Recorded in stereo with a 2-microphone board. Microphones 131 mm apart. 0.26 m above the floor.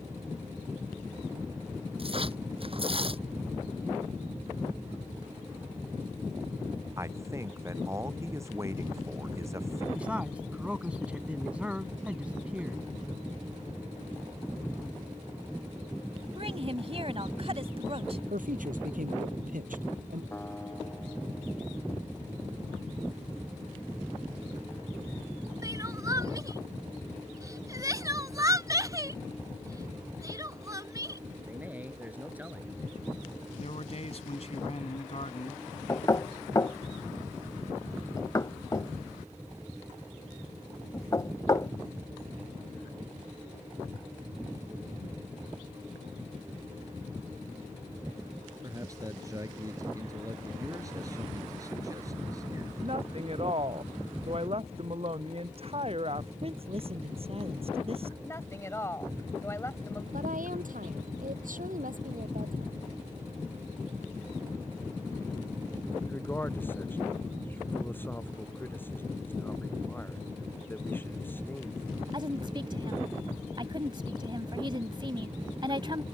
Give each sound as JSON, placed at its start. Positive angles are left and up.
{"t": 2.0, "sound": "tearing paper", "side_deg": -45}
{"t": 7.0, "sound": "a man speaking", "side_deg": -20}
{"t": 9.9, "sound": "a man speaking", "side_deg": -10}
{"t": 16.3, "sound": "a woman speaking", "side_deg": -45}
{"t": 18.3, "sound": "a man speaking", "side_deg": -80}
{"t": 20.3, "sound": "a guitar", "side_deg": 15}
{"t": 25.6, "sound": "crying", "side_deg": -25}
{"t": 31.5, "sound": "a man speaking", "side_deg": -10}
{"t": 33.6, "sound": "a man speaking", "side_deg": 50}
{"t": 35.9, "sound": "knocking", "side_deg": 25}
{"t": 48.6, "sound": "a man speaking", "side_deg": -25}
{"t": 52.8, "sound": "a woman speaking", "side_deg": -45}
{"t": 56.4, "sound": "a woman speaking", "side_deg": -45}
{"t": 58.2, "sound": "a woman speaking", "side_deg": 20}
{"t": 60.1, "sound": "a woman speaking", "side_deg": -80}
{"t": 66.0, "sound": "a man speaking", "side_deg": 15}
{"t": 72.1, "sound": "a woman speaking", "side_deg": -35}